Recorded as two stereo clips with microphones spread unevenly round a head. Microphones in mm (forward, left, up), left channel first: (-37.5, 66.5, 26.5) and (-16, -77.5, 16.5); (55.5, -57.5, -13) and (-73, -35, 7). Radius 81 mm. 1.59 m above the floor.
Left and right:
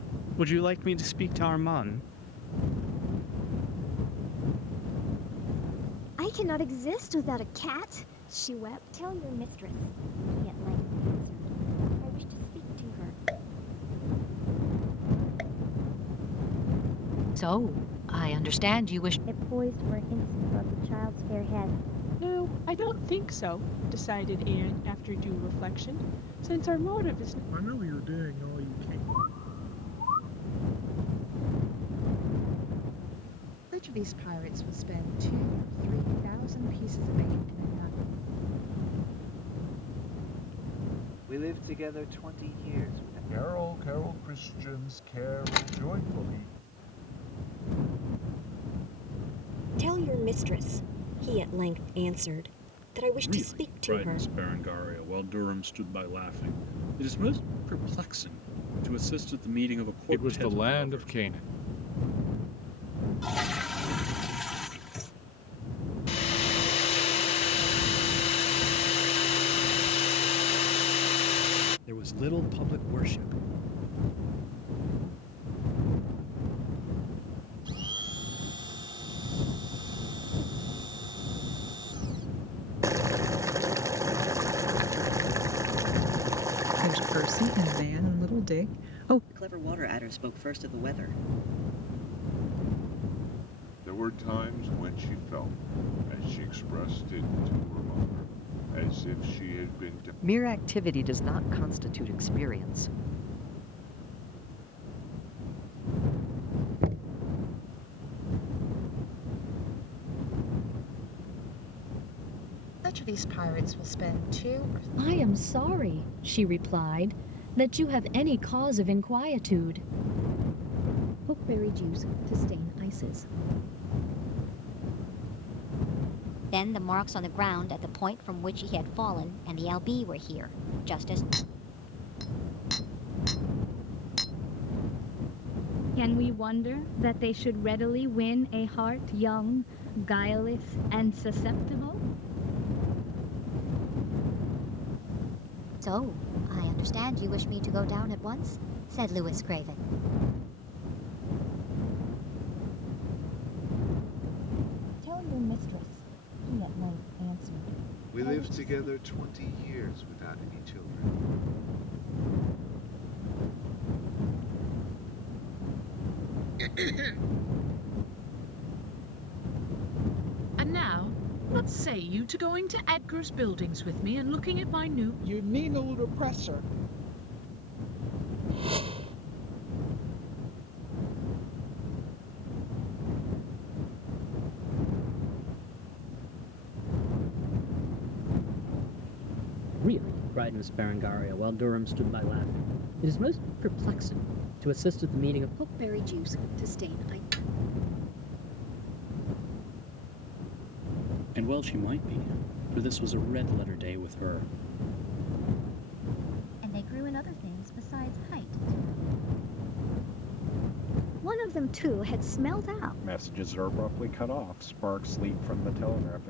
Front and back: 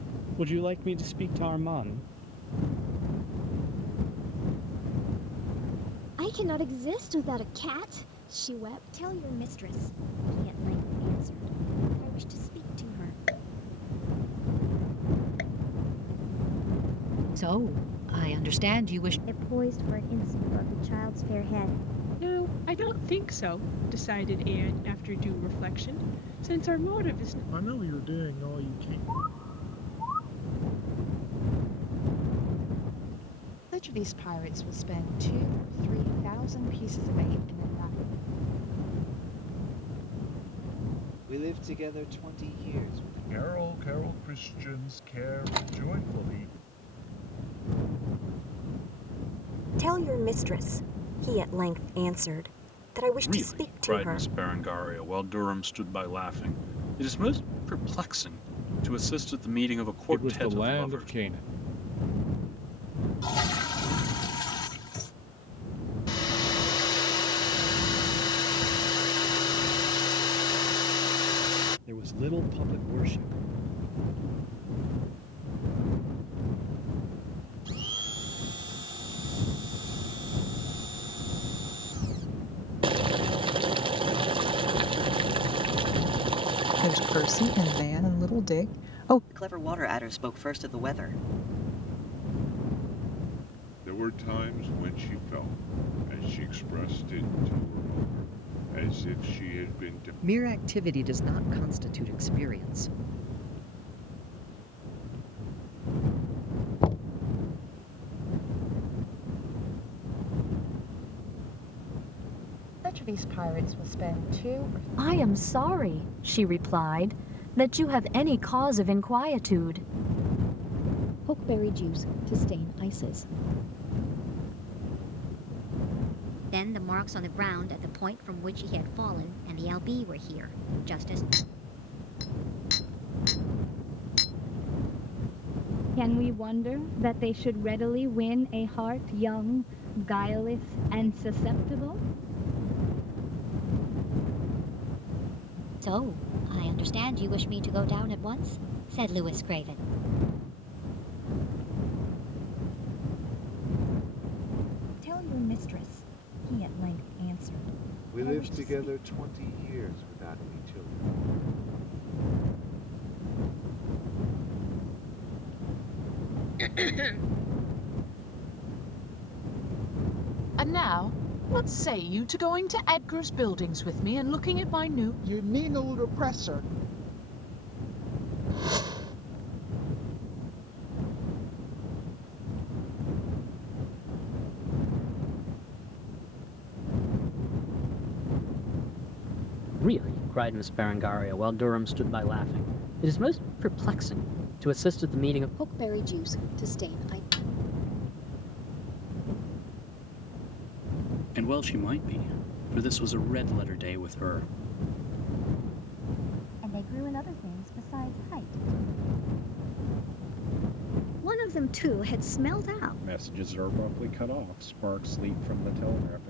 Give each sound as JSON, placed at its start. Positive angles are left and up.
{"t": 0.4, "sound": "a man speaking", "azimuth_deg": 110}
{"t": 6.2, "sound": "a woman speaking", "azimuth_deg": 155}
{"t": 8.9, "sound": "a woman speaking", "azimuth_deg": 0}
{"t": 13.3, "sound": "a pop", "azimuth_deg": 5}
{"t": 17.4, "sound": "a woman speaking", "azimuth_deg": 180}
{"t": 19.3, "sound": "a woman speaking", "azimuth_deg": 0}
{"t": 22.2, "sound": "a woman speaking", "azimuth_deg": 30}
{"t": 27.5, "sound": "a man speaking", "azimuth_deg": -55}
{"t": 29.1, "sound": "a bird", "azimuth_deg": 75}
{"t": 33.7, "sound": "a woman speaking", "azimuth_deg": -40}
{"t": 41.3, "sound": "a man speaking", "azimuth_deg": -160}
{"t": 43.3, "sound": "a man speaking", "azimuth_deg": 30}
{"t": 45.5, "sound": "a door slam", "azimuth_deg": 110}
{"t": 49.8, "sound": "a woman speaking", "azimuth_deg": -120}
{"t": 53.2, "sound": "a man speaking", "azimuth_deg": -100}
{"t": 60.1, "sound": "a man speaking", "azimuth_deg": 130}
{"t": 63.2, "sound": "a toilet flushing", "azimuth_deg": 15}
{"t": 66.1, "sound": "a hair dryer", "azimuth_deg": 55}
{"t": 71.9, "sound": "a man speaking", "azimuth_deg": 125}
{"t": 77.7, "sound": "a blender", "azimuth_deg": -140}
{"t": 82.8, "sound": "boiling", "azimuth_deg": -150}
{"t": 86.8, "sound": "a woman speaking", "azimuth_deg": -75}
{"t": 89.3, "sound": "a man speaking", "azimuth_deg": -105}
{"t": 93.9, "sound": "a man speaking", "azimuth_deg": 35}
{"t": 100.2, "sound": "a man speaking", "azimuth_deg": 180}
{"t": 106.8, "sound": "knocking", "azimuth_deg": -60}
{"t": 112.8, "sound": "a woman speaking", "azimuth_deg": 90}
{"t": 115.0, "sound": "a woman speaking", "azimuth_deg": -115}
{"t": 121.3, "sound": "a woman speaking", "azimuth_deg": -60}
{"t": 126.5, "sound": "a woman speaking", "azimuth_deg": 155}
{"t": 131.3, "sound": "a clink", "azimuth_deg": 10}
{"t": 136.0, "sound": "a woman speaking", "azimuth_deg": 90}
{"t": 145.8, "sound": "a woman speaking", "azimuth_deg": -150}
{"t": 155.0, "sound": "a woman speaking", "azimuth_deg": -15}
{"t": 158.1, "sound": "a man speaking", "azimuth_deg": 95}
{"t": 166.6, "sound": "throat clearing", "azimuth_deg": -90}
{"t": 170.6, "sound": "a woman speaking", "azimuth_deg": -70}
{"t": 175.2, "sound": "a woman speaking", "azimuth_deg": -130}
{"t": 178.5, "sound": "a whoosh", "azimuth_deg": -135}
{"t": 189.8, "sound": "a man speaking", "azimuth_deg": -105}
{"t": 195.6, "sound": "a woman speaking", "azimuth_deg": -70}
{"t": 197.3, "sound": "a snare drum", "azimuth_deg": -65}
{"t": 201.3, "sound": "a man speaking", "azimuth_deg": -35}
{"t": 206.6, "sound": "a woman speaking", "azimuth_deg": 65}
{"t": 211.2, "sound": "a woman speaking", "azimuth_deg": 10}
{"t": 213.0, "sound": "a man speaking", "azimuth_deg": 170}